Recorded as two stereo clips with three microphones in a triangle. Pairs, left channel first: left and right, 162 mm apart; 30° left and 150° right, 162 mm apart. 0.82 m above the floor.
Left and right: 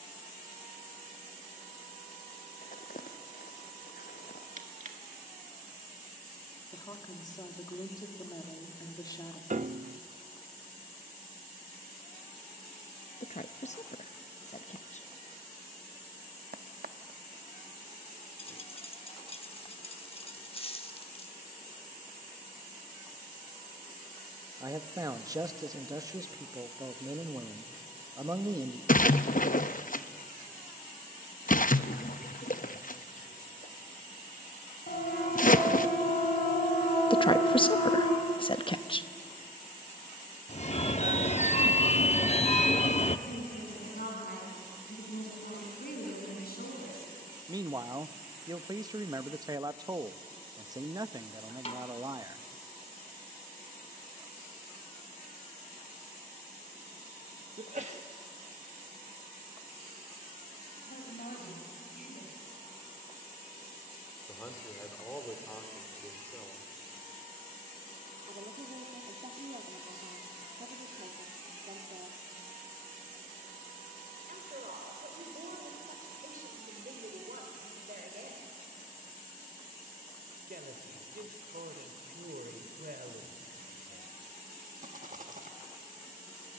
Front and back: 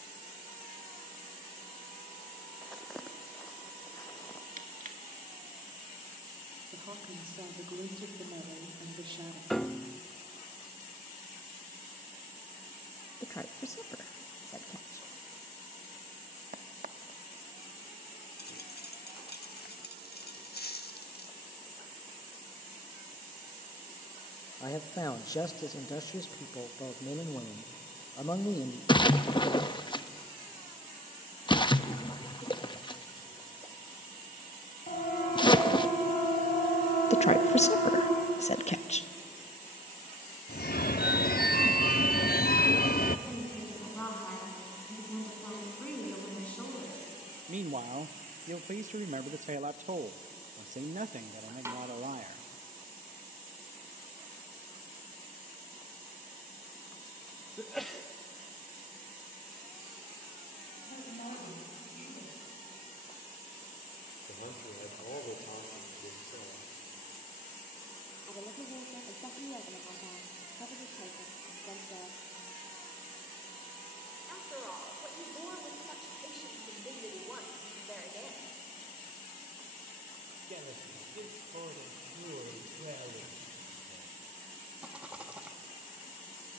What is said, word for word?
The Hawkins saw the glint of the metal and the shadow. The trout for supper, said Ketch. I have found just as industrious people, both men and women, among the Indians. The trout for supper, said Ketch. Meanwhile, feel please to remember the tale I've told, and say nothing that'll make me out a liar. The hunter had all the talking to himself. Aber lecker Worte ist das hier in der Woche. Habe ich taken, thank God. After all, what you bore with such patience and dignity once, you can bear again. Jealousy, discord, and fury rarely become men.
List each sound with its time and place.
2.6 s footsteps: 125° left, 2 m; by 4.5 s 95° left, 3 m
4.6 s crushing: 125° right, 1.8 m
6.7 s a woman speaking: 155° left, 2 m
9.5 s a piano: 55° right, 0.5 m
13.2 s a woman speaking: 95° left, 0.6 m
16.5 s a crack: 115° right, 0.6 m
18.4 s a dropped coin: 35° left, 0.9 m
24.6 s a man speaking: 30° right, 0.9 m
28.9 s a splash: 80° left, 0.6 m
34.9 s a siren: 65° left, 5.5 m; by 38.1 s 50° left, 8 m
37.1 s a woman speaking: 45° left, 0.9 m
40.5 s a phone ringing: 45° left, 0.8 m
43.3 s a woman speaking: 110° left, 6.5 m
47.5 s a man speaking: 150° right, 0.7 m
51.6 s a snare drum: 140° left, 2.0 m
57.6 s a sneeze: 60° right, 1.1 m
60.9 s a woman speaking: 60° left, 5.5 m
64.3 s a man speaking: 10° left, 2.5 m
68.3 s a woman speaking: 45° right, 1.4 m
74.3 s a woman speaking: 60° right, 3.5 m
80.5 s a man speaking: 115° right, 2.5 m
84.8 s a rattle: 70° right, 1.5 m